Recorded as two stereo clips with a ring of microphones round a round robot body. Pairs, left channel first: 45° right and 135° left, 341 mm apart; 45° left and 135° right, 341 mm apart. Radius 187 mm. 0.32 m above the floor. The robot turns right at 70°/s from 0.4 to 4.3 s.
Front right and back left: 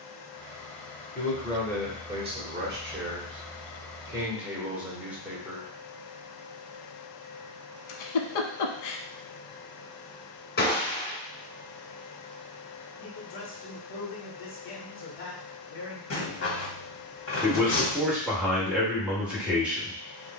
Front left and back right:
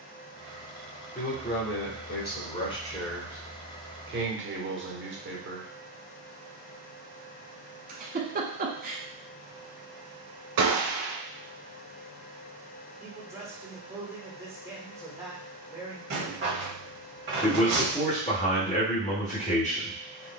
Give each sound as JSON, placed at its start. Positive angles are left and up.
{"t": 1.1, "sound": "a man speaking", "azimuth_deg": -5, "distance_m": 1.2}
{"t": 7.9, "sound": "a giggle", "azimuth_deg": -70, "distance_m": 0.7}
{"t": 10.6, "sound": "a gunshot", "azimuth_deg": -110, "distance_m": 1.5}
{"t": 13.0, "sound": "a man speaking", "azimuth_deg": -60, "distance_m": 1.2}
{"t": 16.1, "sound": "a rattle", "azimuth_deg": -85, "distance_m": 1.7}
{"t": 17.4, "sound": "a man speaking", "azimuth_deg": 55, "distance_m": 1.6}